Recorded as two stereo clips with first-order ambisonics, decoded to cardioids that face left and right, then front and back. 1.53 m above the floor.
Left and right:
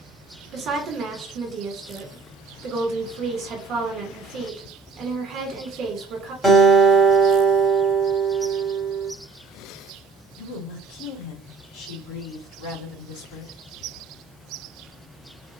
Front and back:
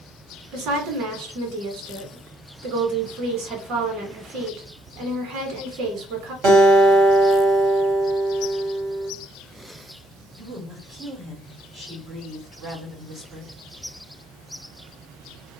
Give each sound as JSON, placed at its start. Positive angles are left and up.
{"t": 0.5, "sound": "a woman speaking", "azimuth_deg": -140, "distance_m": 1.2}
{"t": 6.4, "sound": "a guitar", "azimuth_deg": 170, "distance_m": 1.6}
{"t": 10.4, "sound": "a woman speaking", "azimuth_deg": 100, "distance_m": 2.0}